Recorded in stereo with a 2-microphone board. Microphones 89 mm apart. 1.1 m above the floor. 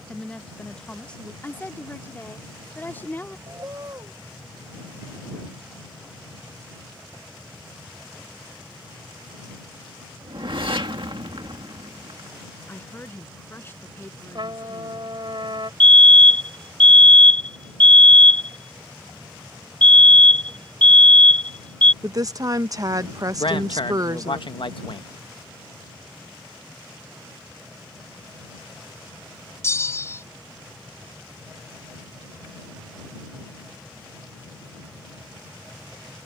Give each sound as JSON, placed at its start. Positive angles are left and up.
{"t": 0.1, "sound": "a woman speaking", "side_deg": 10}
{"t": 1.4, "sound": "a woman speaking", "side_deg": 20}
{"t": 3.5, "sound": "a bird", "side_deg": -40}
{"t": 10.2, "sound": "a whoosh", "side_deg": -60}
{"t": 12.7, "sound": "a woman speaking", "side_deg": 25}
{"t": 14.3, "sound": "a trumpet", "side_deg": -55}
{"t": 15.8, "sound": "a fire alarm", "side_deg": 15}
{"t": 22.0, "sound": "a woman speaking", "side_deg": -40}
{"t": 23.4, "sound": "a man speaking", "side_deg": 65}
{"t": 29.6, "sound": "a bell", "side_deg": 25}